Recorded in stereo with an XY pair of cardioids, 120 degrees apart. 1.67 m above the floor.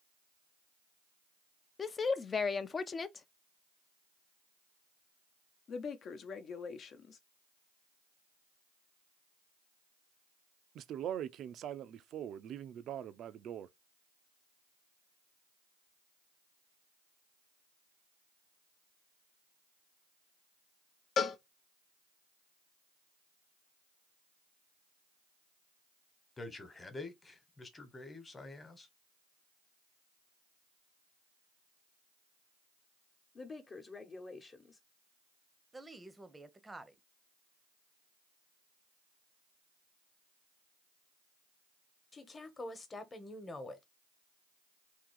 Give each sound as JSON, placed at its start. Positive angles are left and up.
{"t": 1.8, "sound": "a woman speaking", "azimuth_deg": 30, "distance_m": 0.7}
{"t": 5.7, "sound": "a woman speaking", "azimuth_deg": 50, "distance_m": 1.0}
{"t": 10.8, "sound": "a man speaking", "azimuth_deg": -60, "distance_m": 0.5}
{"t": 21.2, "sound": "a cowbell", "azimuth_deg": 45, "distance_m": 0.7}
{"t": 26.4, "sound": "a man speaking", "azimuth_deg": 20, "distance_m": 1.3}
{"t": 33.4, "sound": "a woman speaking", "azimuth_deg": 35, "distance_m": 1.1}
{"t": 35.7, "sound": "a woman speaking", "azimuth_deg": -10, "distance_m": 0.8}
{"t": 42.1, "sound": "a woman speaking", "azimuth_deg": 25, "distance_m": 1.3}